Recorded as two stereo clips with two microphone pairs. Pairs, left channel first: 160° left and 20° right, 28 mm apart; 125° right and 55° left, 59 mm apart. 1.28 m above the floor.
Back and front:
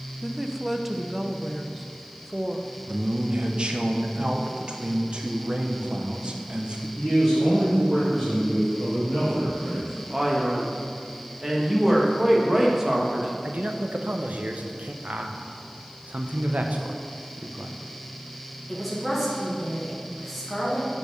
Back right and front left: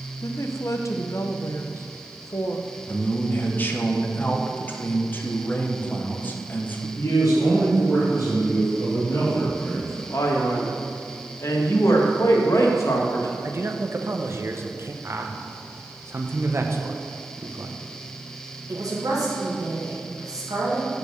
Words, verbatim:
Then they fled to the Galileans, for the moon had shone out between two rain clouds, and he is only representative of another faith. I know. And you are quite right, Father. I do not look upon those years as king. Ah, something of that sort. It was a rusty period, scarlet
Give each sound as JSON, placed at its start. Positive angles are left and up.
{"t": 0.2, "sound": "a woman speaking", "azimuth_deg": -100, "distance_m": 0.6}
{"t": 2.9, "sound": "a man speaking", "azimuth_deg": -70, "distance_m": 0.9}
{"t": 7.0, "sound": "a man speaking", "azimuth_deg": -100, "distance_m": 3.0}
{"t": 10.1, "sound": "a man speaking", "azimuth_deg": -95, "distance_m": 1.4}
{"t": 13.4, "sound": "a man speaking", "azimuth_deg": 10, "distance_m": 0.7}
{"t": 15.0, "sound": "a man speaking", "azimuth_deg": 10, "distance_m": 0.7}
{"t": 18.7, "sound": "a woman speaking", "azimuth_deg": 65, "distance_m": 1.5}